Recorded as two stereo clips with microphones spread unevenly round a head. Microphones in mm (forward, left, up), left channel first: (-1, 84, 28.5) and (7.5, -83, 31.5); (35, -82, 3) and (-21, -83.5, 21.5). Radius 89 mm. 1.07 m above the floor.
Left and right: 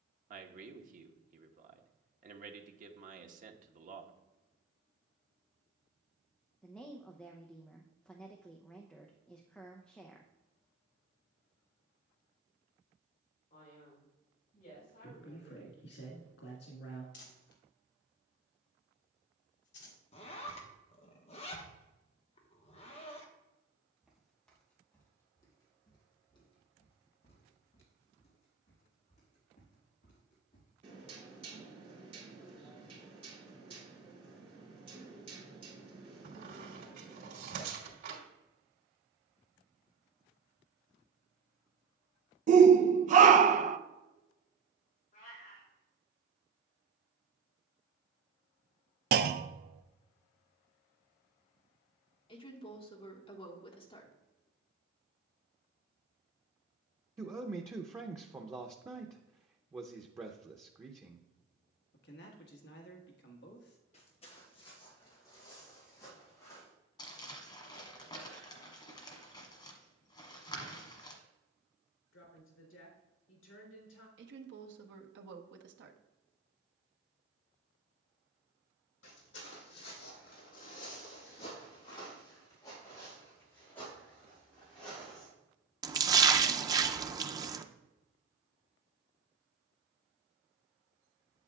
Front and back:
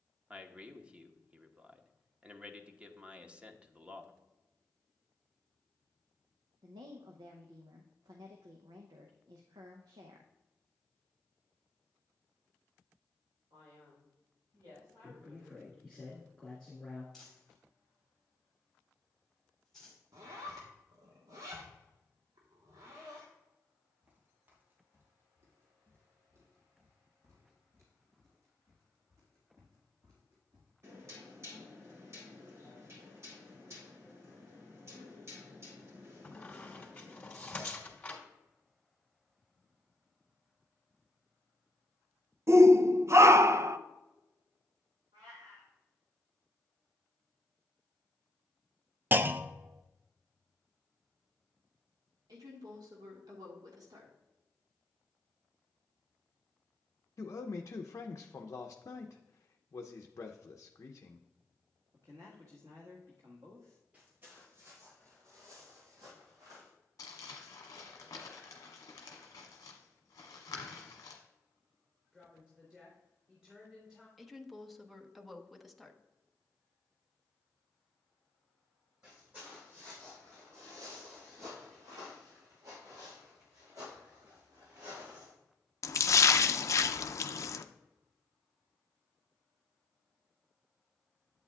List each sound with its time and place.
0.3 s a man speaking: 95° right, 1.0 m
6.6 s a woman speaking: 175° left, 0.6 m
13.5 s a man speaking: 145° left, 4 m
15.0 s a man speaking: 80° left, 1.6 m
17.1 s crumpling: 100° left, 1.5 m
20.1 s a zipper: 150° left, 1.2 m
24.0 s footsteps: 170° right, 1.4 m; by 30.7 s 140° left, 4.5 m
30.8 s knocking: 145° right, 3.5 m
36.2 s a squeak: 65° right, 2.5 m
42.5 s a shout: 130° right, 0.6 m
45.1 s a cat meowing: 135° left, 4 m
49.1 s a clunk: 125° right, 0.5 m
52.3 s a woman speaking: 155° left, 1.7 m
57.2 s a man speaking: 10° right, 0.6 m
61.9 s a man speaking: 115° left, 1.4 m
63.9 s footsteps: 135° left, 1.5 m; by 66.7 s 165° left, 4.5 m
67.0 s crumpling: 35° left, 1.2 m
72.1 s a woman speaking: 95° left, 3 m
74.2 s a woman speaking: 85° right, 1.1 m
79.0 s footsteps: 105° left, 3 m; by 85.3 s straight behind, 6 m
85.8 s a splash: 15° right, 0.5 m